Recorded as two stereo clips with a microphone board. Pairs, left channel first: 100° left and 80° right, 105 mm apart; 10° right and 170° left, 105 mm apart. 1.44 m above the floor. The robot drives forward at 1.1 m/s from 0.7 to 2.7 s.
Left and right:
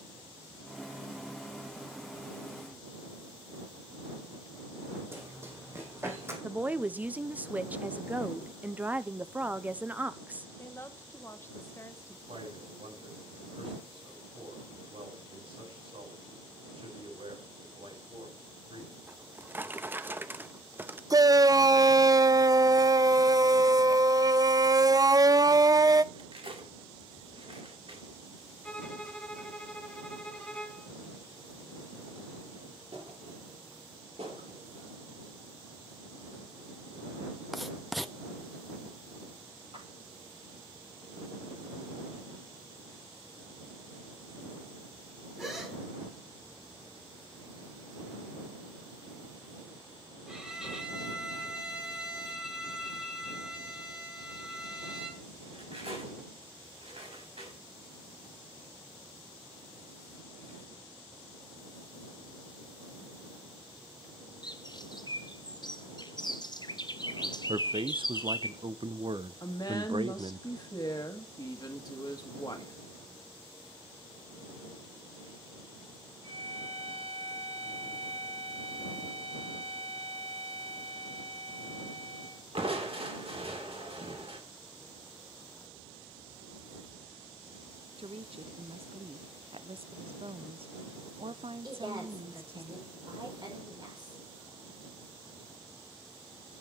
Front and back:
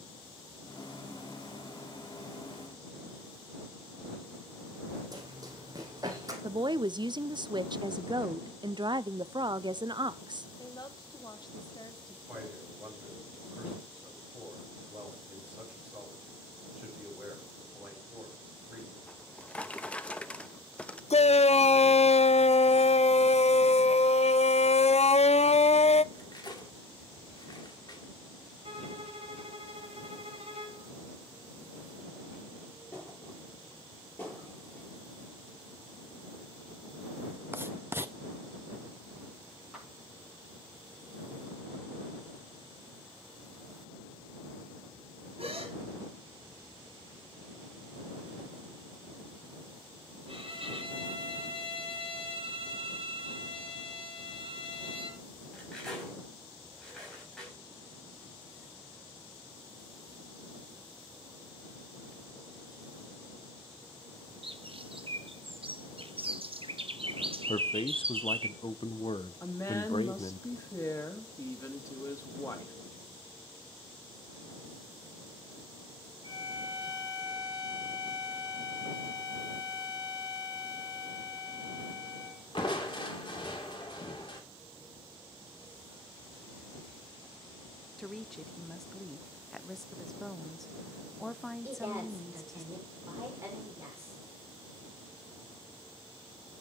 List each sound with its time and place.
5.1 s running footsteps: 140° right, 3.5 m
6.4 s a woman speaking: 150° right, 0.5 m
10.6 s a woman speaking: 35° left, 1.3 m
12.3 s a man speaking: 110° right, 8 m
19.1 s a drawer: 65° right, 0.7 m
21.1 s a shout: 20° right, 0.5 m
26.1 s cutlery clinking: 55° right, 1.8 m
28.6 s a violin: 175° right, 4 m
32.9 s a thud: 85° right, 7.5 m
37.5 s writing: 165° right, 0.7 m
39.7 s a clap: 105° right, 7.5 m
45.4 s a gasp: 165° right, 4.5 m
50.3 s a violin: 160° right, 2.5 m
55.5 s cutlery clinking: 95° right, 5 m
64.4 s a bird: 140° left, 0.5 m
67.5 s a man speaking: 40° right, 0.7 m
69.4 s a woman speaking: 50° left, 1.7 m
76.2 s a violin: 60° right, 7.5 m
82.5 s crushing: 55° right, 2.5 m
88.0 s a woman speaking: 100° right, 0.6 m
91.6 s a woman speaking: 125° right, 5.5 m